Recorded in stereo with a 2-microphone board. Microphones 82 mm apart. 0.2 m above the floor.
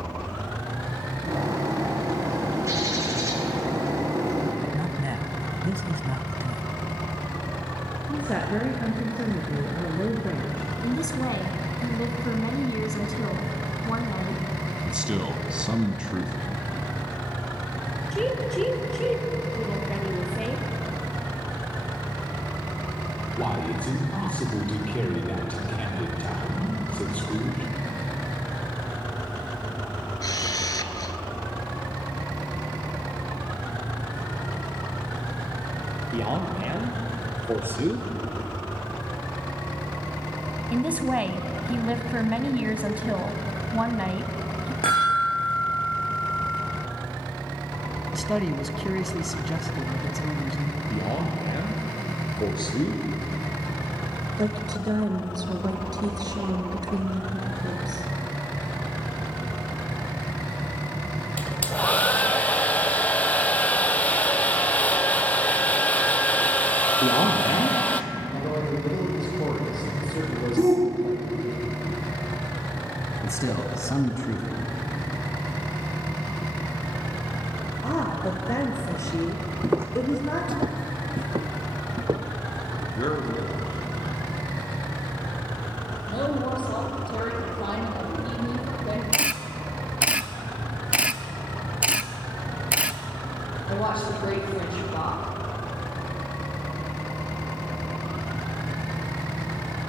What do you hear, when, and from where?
1.2 s a bird: 30° right (ahead or behind), 7.5 m
4.6 s a man speaking: 25° right (ahead or behind), 1.0 m
8.1 s a woman speaking: 20° left (ahead or behind), 3 m
10.8 s a woman speaking: 45° left (ahead or behind), 1.8 m
14.8 s a man speaking: 10° right (ahead or behind), 1.3 m
18.1 s a woman speaking: 5° left (ahead or behind), 5.5 m
23.4 s a man speaking: 15° left (ahead or behind), 7 m
30.2 s a camera shutter: 45° left (ahead or behind), 1.3 m
36.1 s a man speaking: 25° right (ahead or behind), 3.5 m
40.7 s a woman speaking: 15° right (ahead or behind), 1.3 m
44.8 s a chime: 70° left (ahead or behind), 8 m
48.1 s a man speaking: centre (ahead or behind), 1.4 m
50.9 s a man speaking: 60° left (ahead or behind), 4 m
54.4 s a woman speaking: 50° right (ahead or behind), 3.5 m
61.4 s a hair dryer: 15° left (ahead or behind), 0.9 m
67.0 s a man speaking: 75° left (ahead or behind), 4 m
68.3 s a man speaking: 50° left (ahead or behind), 8.5 m
70.6 s a shout: 40° right (ahead or behind), 1.3 m
73.2 s a man speaking: 35° left (ahead or behind), 1.6 m
77.8 s a woman speaking: 35° left (ahead or behind), 4 m
79.6 s footsteps: 20° right (ahead or behind), 0.6 m; by 82.8 s 45° right (ahead or behind), 1.8 m
83.0 s a man speaking: 55° left (ahead or behind), 3.5 m
86.1 s a woman speaking: 65° left (ahead or behind), 7 m
89.1 s a camera shutter: 15° right (ahead or behind), 1.0 m
93.7 s a woman speaking: 70° left (ahead or behind), 8.5 m